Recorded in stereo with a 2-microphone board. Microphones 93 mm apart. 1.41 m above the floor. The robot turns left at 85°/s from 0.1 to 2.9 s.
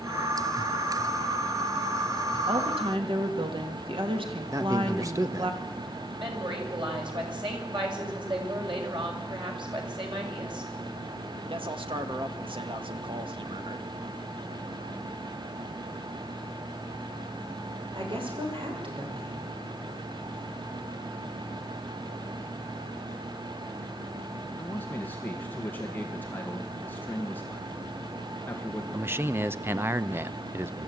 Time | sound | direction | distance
2.5 | a woman speaking | 75° right | 2.5 m
4.5 | a man speaking | 35° right (ahead or behind) | 1.4 m
6.2 | a woman speaking | 60° right (ahead or behind) | 6 m
11.5 | a man speaking | 65° right (ahead or behind) | 2 m
17.9 | a woman speaking | 70° right (ahead or behind) | 6.5 m
24.6 | a man speaking | 20° left (ahead or behind) | 1.9 m
28.9 | a man speaking | 25° right (ahead or behind) | 0.7 m